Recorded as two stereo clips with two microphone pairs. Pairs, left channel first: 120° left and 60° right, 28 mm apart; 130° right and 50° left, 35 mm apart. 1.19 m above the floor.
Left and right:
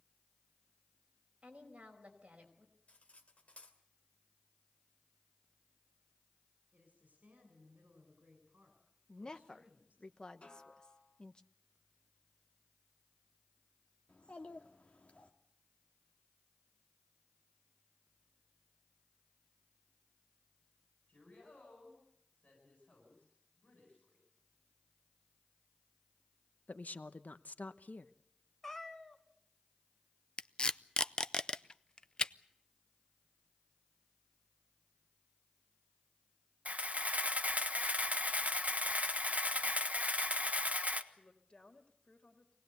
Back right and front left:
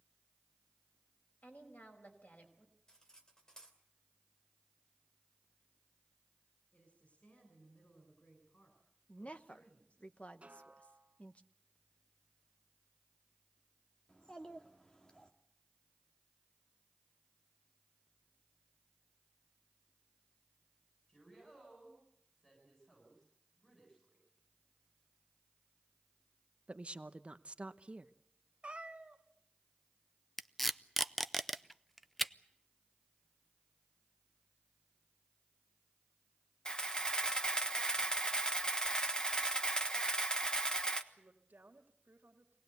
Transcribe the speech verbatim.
Annie now looked at it with... It is to stand in the middle of a great park. Never, replied the Swiss. In... Salut. Cheerio, said his host, Britishly. But Michel did not stop here. She looked down at the fruit on her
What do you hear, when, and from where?
1.4 s a woman speaking: 105° right, 5 m
2.9 s cutlery clinking: 155° left, 2.5 m
6.7 s a woman speaking: 90° right, 6 m
9.1 s a woman speaking: straight behind, 1.1 m
10.4 s a snare drum: 90° left, 1.9 m
14.1 s a child speaking: 160° left, 2 m
21.1 s a woman speaking: 155° left, 9 m
26.7 s a woman speaking: 100° left, 0.9 m
28.6 s a cat meowing: 60° left, 1.3 m
30.4 s tape being pulled: 140° left, 0.5 m
36.6 s a camera shutter: 70° right, 1.2 m
41.1 s a woman speaking: 65° left, 2.5 m